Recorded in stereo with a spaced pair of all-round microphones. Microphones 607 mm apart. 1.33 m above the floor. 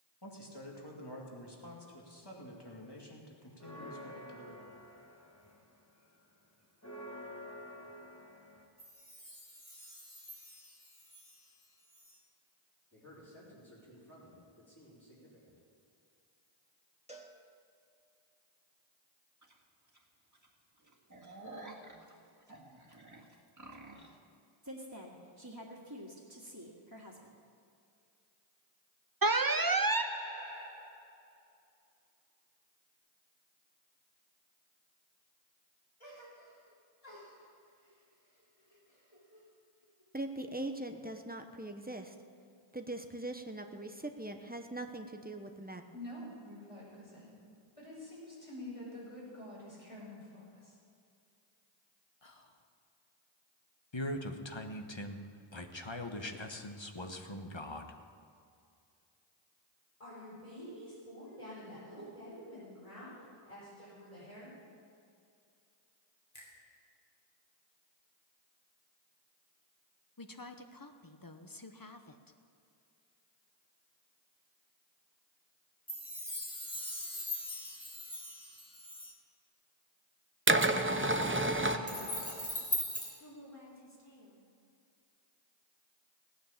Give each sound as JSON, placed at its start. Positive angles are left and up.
{"t": 0.2, "sound": "a man speaking", "side_deg": 40, "distance_m": 2.5}
{"t": 3.6, "sound": "a bell", "side_deg": 25, "distance_m": 1.7}
{"t": 8.8, "sound": "a chime", "side_deg": 60, "distance_m": 3.5}
{"t": 12.9, "sound": "a man speaking", "side_deg": 30, "distance_m": 4.5}
{"t": 17.1, "sound": "a cowbell", "side_deg": -10, "distance_m": 1.3}
{"t": 19.4, "sound": "chewing", "side_deg": -30, "distance_m": 1.7}
{"t": 24.6, "sound": "a woman speaking", "side_deg": -35, "distance_m": 1.9}
{"t": 29.2, "sound": "an alarm", "side_deg": -35, "distance_m": 0.7}
{"t": 36.0, "sound": "a gasp", "side_deg": 80, "distance_m": 3.5}
{"t": 40.1, "sound": "a woman speaking", "side_deg": -15, "distance_m": 0.9}
{"t": 45.9, "sound": "a woman speaking", "side_deg": 65, "distance_m": 6.0}
{"t": 52.2, "sound": "whispering", "side_deg": 65, "distance_m": 1.5}
{"t": 53.9, "sound": "a man speaking", "side_deg": 50, "distance_m": 1.2}
{"t": 60.0, "sound": "a woman speaking", "side_deg": 85, "distance_m": 5.0}
{"t": 66.3, "sound": "a finger snap", "side_deg": 40, "distance_m": 4.0}
{"t": 70.2, "sound": "a woman speaking", "side_deg": 35, "distance_m": 1.0}
{"t": 75.9, "sound": "a chime", "side_deg": 10, "distance_m": 1.4}
{"t": 80.5, "sound": "a drill", "side_deg": -20, "distance_m": 0.7}
{"t": 81.9, "sound": "keys jangling", "side_deg": 25, "distance_m": 5.5}
{"t": 83.2, "sound": "a woman speaking", "side_deg": 25, "distance_m": 3.5}